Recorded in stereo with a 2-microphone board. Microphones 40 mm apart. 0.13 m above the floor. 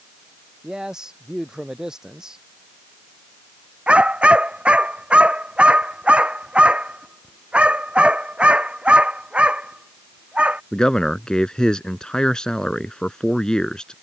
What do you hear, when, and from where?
0.6 s a man speaking: 15° right (ahead or behind)
3.9 s a dog barking: 30° right (ahead or behind)
10.7 s a man speaking: 20° left (ahead or behind)